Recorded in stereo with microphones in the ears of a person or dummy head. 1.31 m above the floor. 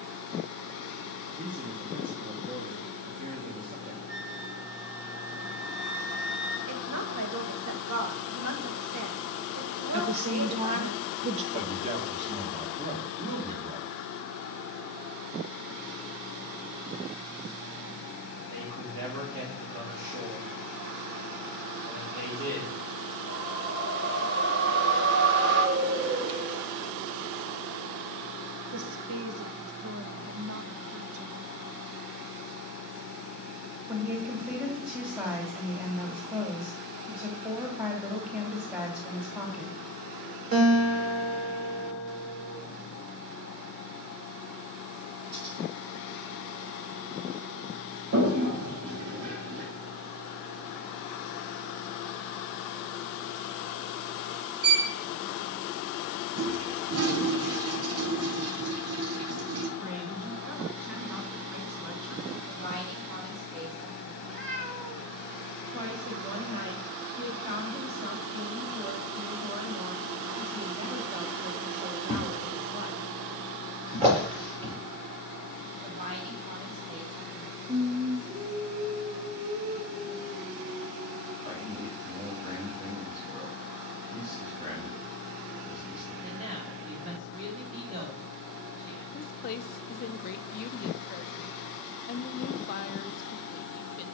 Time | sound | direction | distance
1.3 | a man speaking | 40° right (ahead or behind) | 1.2 m
4.1 | a flute | 70° right (ahead or behind) | 5 m
6.7 | a woman speaking | 80° right | 1.5 m
9.9 | a woman speaking | 30° right (ahead or behind) | 0.7 m
11.5 | a man speaking | 35° right (ahead or behind) | 1.9 m
18.5 | a man speaking | 65° right (ahead or behind) | 3.5 m
23.3 | a whoosh | 60° right (ahead or behind) | 1.2 m
28.7 | a woman speaking | 70° right (ahead or behind) | 0.8 m
33.9 | a woman speaking | 15° right (ahead or behind) | 2.0 m
40.5 | a guitar | 40° right (ahead or behind) | 1.7 m
45.3 | scissors | 65° right (ahead or behind) | 4.5 m
48.1 | a toilet flushing | 75° right (ahead or behind) | 1.7 m
54.6 | a violin | 20° right (ahead or behind) | 1.3 m
56.4 | a toilet flushing | 70° right (ahead or behind) | 1.1 m
59.8 | a woman speaking | 10° right (ahead or behind) | 2 m
62.5 | a woman speaking | 70° right (ahead or behind) | 4.5 m
64.2 | a cat meowing | 35° right (ahead or behind) | 1.8 m
65.7 | a woman speaking | 45° right (ahead or behind) | 2.5 m
72.1 | a thud | 30° right (ahead or behind) | 3 m
75.8 | a woman speaking | 40° right (ahead or behind) | 2 m
77.7 | singing | 30° right (ahead or behind) | 1.5 m
81.4 | a man speaking | 45° right (ahead or behind) | 2.5 m
86.2 | a woman speaking | 35° right (ahead or behind) | 2.5 m
89.1 | a woman speaking | 50° left (ahead or behind) | 0.6 m